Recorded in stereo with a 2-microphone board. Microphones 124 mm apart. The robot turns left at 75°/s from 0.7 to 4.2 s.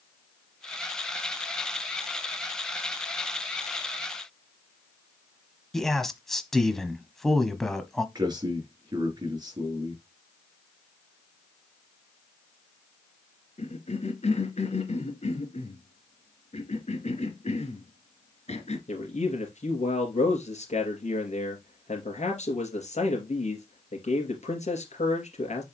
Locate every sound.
5.7 s a man speaking: 5° left (ahead or behind), 1.0 m
8.2 s a man speaking: 35° right (ahead or behind), 3.5 m
13.6 s a cough: 65° left (ahead or behind), 2.5 m
18.9 s a man speaking: 70° left (ahead or behind), 3 m